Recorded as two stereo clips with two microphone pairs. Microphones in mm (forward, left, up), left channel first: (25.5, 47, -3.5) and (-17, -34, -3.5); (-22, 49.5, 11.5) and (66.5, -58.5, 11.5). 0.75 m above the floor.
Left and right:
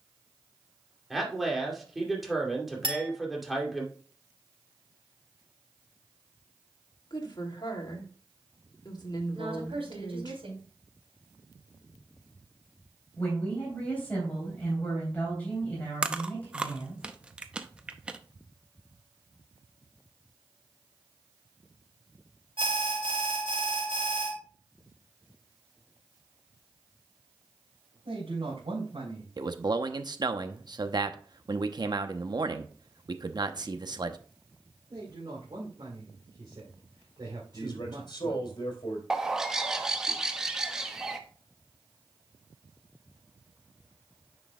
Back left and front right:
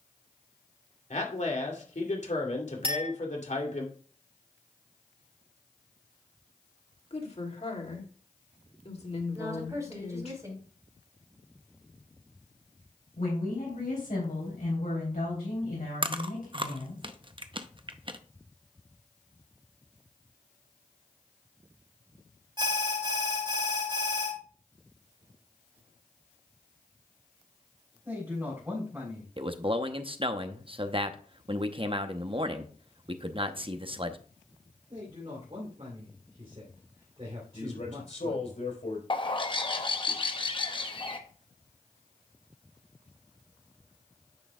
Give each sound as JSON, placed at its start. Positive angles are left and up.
{"t": 1.1, "sound": "a man speaking", "azimuth_deg": 155, "distance_m": 2.5}
{"t": 2.8, "sound": "a clink", "azimuth_deg": -100, "distance_m": 4.5}
{"t": 7.1, "sound": "a woman speaking", "azimuth_deg": 95, "distance_m": 2.0}
{"t": 9.3, "sound": "a woman speaking", "azimuth_deg": -120, "distance_m": 4.5}
{"t": 13.2, "sound": "a woman speaking", "azimuth_deg": 135, "distance_m": 3.5}
{"t": 16.0, "sound": "chewing", "azimuth_deg": -45, "distance_m": 0.7}
{"t": 22.6, "sound": "an alarm", "azimuth_deg": -105, "distance_m": 2.5}
{"t": 28.1, "sound": "a man speaking", "azimuth_deg": -120, "distance_m": 3.5}
{"t": 29.4, "sound": "a man speaking", "azimuth_deg": -90, "distance_m": 0.8}
{"t": 34.9, "sound": "a man speaking", "azimuth_deg": -95, "distance_m": 2.5}
{"t": 37.5, "sound": "a man speaking", "azimuth_deg": 95, "distance_m": 3.0}
{"t": 39.1, "sound": "a bird", "azimuth_deg": 160, "distance_m": 0.9}